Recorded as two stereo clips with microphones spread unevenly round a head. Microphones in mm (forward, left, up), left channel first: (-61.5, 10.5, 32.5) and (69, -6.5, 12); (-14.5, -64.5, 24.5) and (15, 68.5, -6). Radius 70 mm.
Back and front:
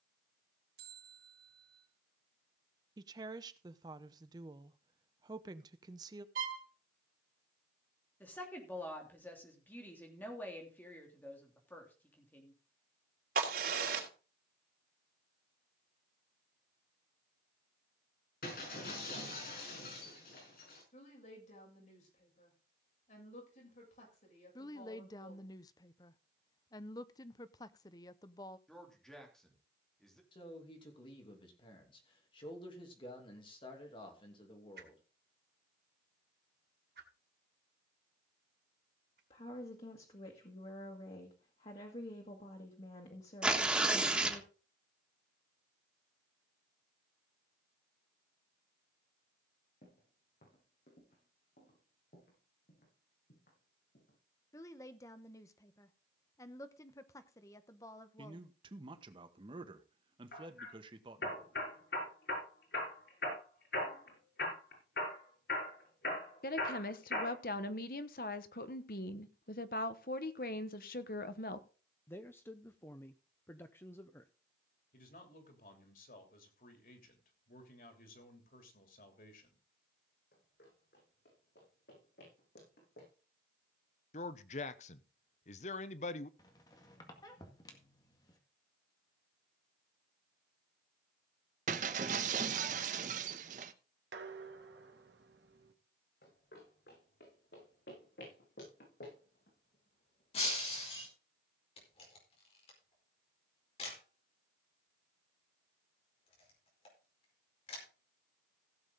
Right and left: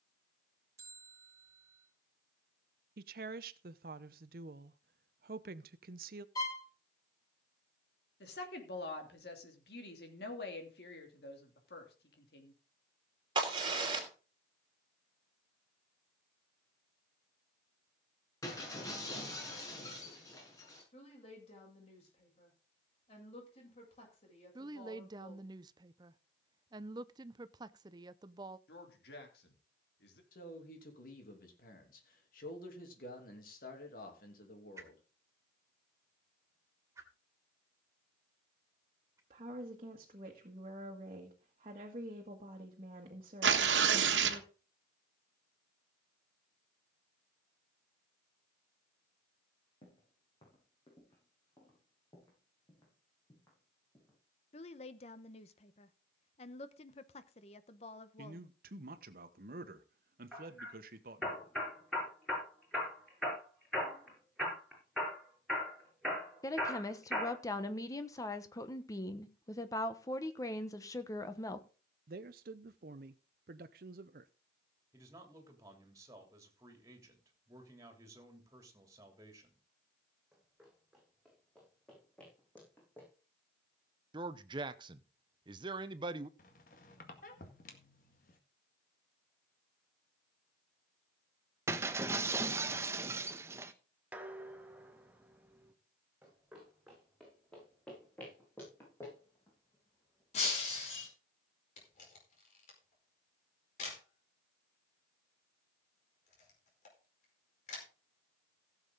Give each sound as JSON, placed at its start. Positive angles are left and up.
{"t": 0.8, "sound": "a bell", "azimuth_deg": 5, "distance_m": 2.5}
{"t": 3.0, "sound": "a woman speaking", "azimuth_deg": 55, "distance_m": 0.7}
{"t": 6.3, "sound": "a violin", "azimuth_deg": -35, "distance_m": 1.8}
{"t": 8.2, "sound": "a woman speaking", "azimuth_deg": -110, "distance_m": 3.0}
{"t": 13.3, "sound": "a crack", "azimuth_deg": 15, "distance_m": 3.5}
{"t": 18.4, "sound": "breaking glass", "azimuth_deg": -165, "distance_m": 5.5}
{"t": 20.9, "sound": "a woman speaking", "azimuth_deg": -150, "distance_m": 7.5}
{"t": 24.6, "sound": "a woman speaking", "azimuth_deg": 140, "distance_m": 0.5}
{"t": 28.7, "sound": "a man speaking", "azimuth_deg": -100, "distance_m": 3.0}
{"t": 30.3, "sound": "a man speaking", "azimuth_deg": -130, "distance_m": 3.0}
{"t": 34.8, "sound": "a whoosh", "azimuth_deg": 0, "distance_m": 2.0}
{"t": 39.3, "sound": "a woman speaking", "azimuth_deg": 130, "distance_m": 1.7}
{"t": 43.4, "sound": "tearing paper", "azimuth_deg": 80, "distance_m": 1.5}
{"t": 49.8, "sound": "footsteps", "azimuth_deg": -150, "distance_m": 5.5}
{"t": 54.5, "sound": "a woman speaking", "azimuth_deg": -125, "distance_m": 0.9}
{"t": 58.2, "sound": "a man speaking", "azimuth_deg": 50, "distance_m": 1.3}
{"t": 60.3, "sound": "hammering", "azimuth_deg": 170, "distance_m": 6.5}
{"t": 66.4, "sound": "a woman speaking", "azimuth_deg": -165, "distance_m": 1.1}
{"t": 72.1, "sound": "a man speaking", "azimuth_deg": 105, "distance_m": 0.6}
{"t": 74.9, "sound": "a man speaking", "azimuth_deg": 150, "distance_m": 3.0}
{"t": 80.3, "sound": "running footsteps", "azimuth_deg": 165, "distance_m": 6.5}
{"t": 84.1, "sound": "a man speaking", "azimuth_deg": 140, "distance_m": 0.8}
{"t": 86.4, "sound": "a squeak", "azimuth_deg": -125, "distance_m": 1.9}
{"t": 91.7, "sound": "breaking glass", "azimuth_deg": 0, "distance_m": 0.9}
{"t": 94.1, "sound": "dishes clattering", "azimuth_deg": -10, "distance_m": 1.4}
{"t": 96.2, "sound": "running footsteps", "azimuth_deg": 160, "distance_m": 5.5}
{"t": 100.3, "sound": "breaking glass", "azimuth_deg": -140, "distance_m": 5.5}
{"t": 101.8, "sound": "a camera shutter", "azimuth_deg": -140, "distance_m": 5.0}